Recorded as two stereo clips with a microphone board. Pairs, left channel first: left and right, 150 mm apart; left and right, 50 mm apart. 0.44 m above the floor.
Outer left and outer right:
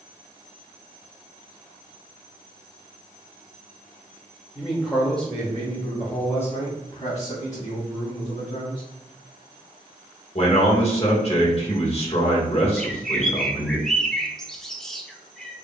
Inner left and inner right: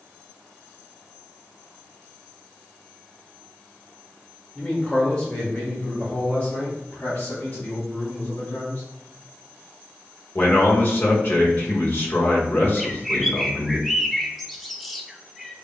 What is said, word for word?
You mean Carlos made made me brew the whole last night? Perhaps sent me to the old room those other times? When on the subject, he would stride restlessly up and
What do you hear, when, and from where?
4.5 s a man speaking: 30° left (ahead or behind), 1.5 m; by 8.8 s 50° left (ahead or behind), 4 m
10.3 s a man speaking: 45° left (ahead or behind), 2 m
12.8 s a bird: 5° left (ahead or behind), 0.6 m